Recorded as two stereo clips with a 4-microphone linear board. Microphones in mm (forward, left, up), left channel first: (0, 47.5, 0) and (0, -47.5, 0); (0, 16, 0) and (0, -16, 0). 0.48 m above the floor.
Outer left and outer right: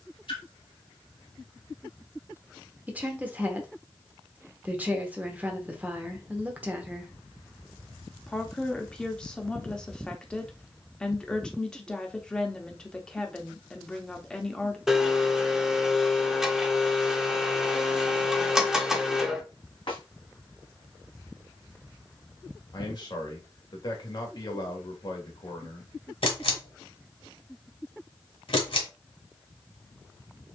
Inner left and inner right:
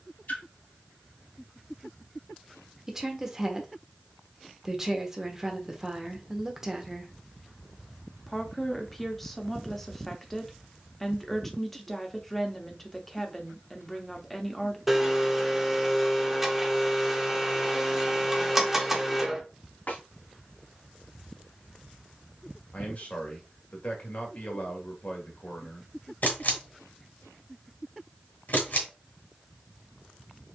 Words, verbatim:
He turned his head. Their chairs were in front of the fire, and looked at her. Parker appeared somewhat less affected, and urged me to dive at random into the cabin and bring up any articles. I am sorry, but that cannot be allowed, replied the coroner.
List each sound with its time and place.
0.3 s a splash: 70° left (ahead or behind), 2.5 m
2.9 s a woman speaking: 15° right (ahead or behind), 1.0 m
8.3 s a woman speaking: 10° left (ahead or behind), 0.8 m
14.9 s a blender: 5° right (ahead or behind), 0.7 m
19.9 s a snare drum: 65° left (ahead or behind), 1.6 m
22.7 s a man speaking: 50° left (ahead or behind), 1.5 m
26.2 s a camera shutter: 75° left (ahead or behind), 1.6 m